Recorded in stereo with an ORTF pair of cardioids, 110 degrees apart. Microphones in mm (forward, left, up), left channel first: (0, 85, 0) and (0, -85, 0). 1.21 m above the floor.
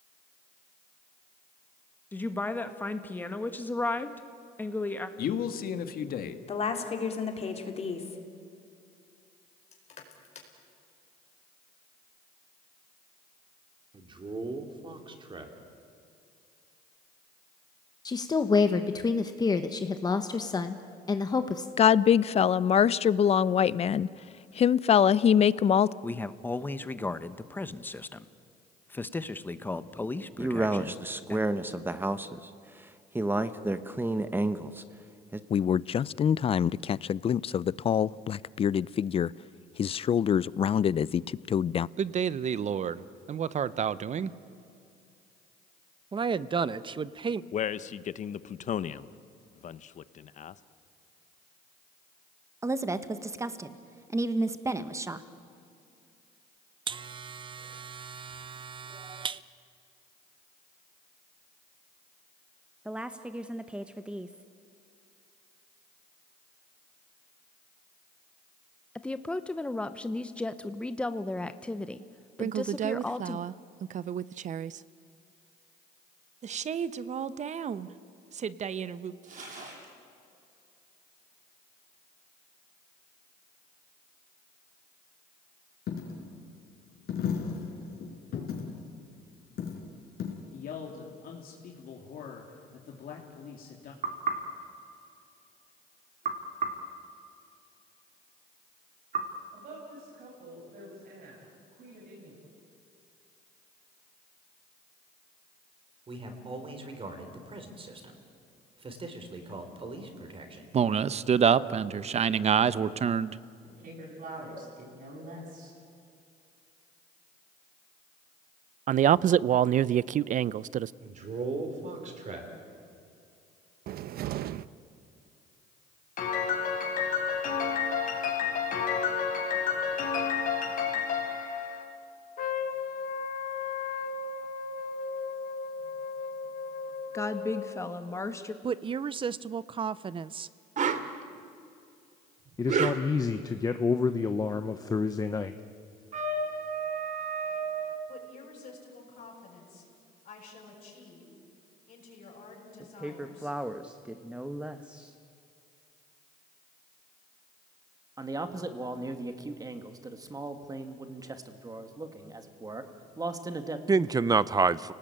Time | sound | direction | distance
2.1 | a woman speaking | 10° left | 1.5 m
5.2 | a man speaking | 60° left | 1.9 m
6.5 | a woman speaking | 40° left | 3.5 m
9.7 | crushing | 40° left | 5 m
13.9 | a man speaking | 30° right | 3.5 m
18.1 | a woman speaking | 25° left | 1.2 m
21.8 | a woman speaking | 35° left | 0.6 m
26.0 | a man speaking | 10° left | 1.1 m
30.4 | a man speaking | 10° right | 1.1 m
35.5 | a man speaking | 35° left | 0.5 m
42.0 | a man speaking | 45° right | 0.9 m
46.1 | a man speaking | 30° right | 0.8 m
47.5 | a man speaking | 45° left | 0.9 m
52.6 | a woman speaking | 20° right | 1.5 m
56.9 | a buzzer | 30° right | 0.7 m
62.9 | a woman speaking | 5° right | 1.0 m
69.0 | a woman speaking | 5° left | 0.9 m
72.4 | a woman speaking | 50° right | 0.6 m
76.4 | a woman speaking | 45° right | 1.1 m
79.2 | crumpling | 50° right | 8 m
85.9 | a dropped coin | 65° left | 5 m
90.5 | a man speaking | 60° left | 3 m
94.0 | knocking | 50° right | 3.5 m
99.5 | a woman speaking | 60° right | 7.5 m
106.1 | a man speaking | 35° right | 4.5 m
110.7 | a man speaking | 40° right | 0.9 m
113.6 | a woman speaking | 60° right | 9 m
118.9 | a man speaking | 50° right | 0.5 m
121.0 | a man speaking | 45° right | 5 m
123.9 | a cupboard door | 65° right | 0.7 m
126.2 | a piano | 55° left | 4.5 m
132.4 | a trumpet | 55° left | 1.5 m
137.1 | a woman speaking | 15° left | 2 m
138.6 | a woman speaking | 30° right | 0.5 m
140.8 | a whoosh | 50° right | 2.0 m
142.6 | a man speaking | 20° left | 1.0 m
146.1 | a trumpet | 50° right | 3.5 m
148.1 | a woman speaking | 50° left | 7.5 m
152.8 | a woman speaking | 5° right | 1.3 m
158.2 | a man speaking | 20° right | 2.5 m
163.9 | a man speaking | 20° right | 0.7 m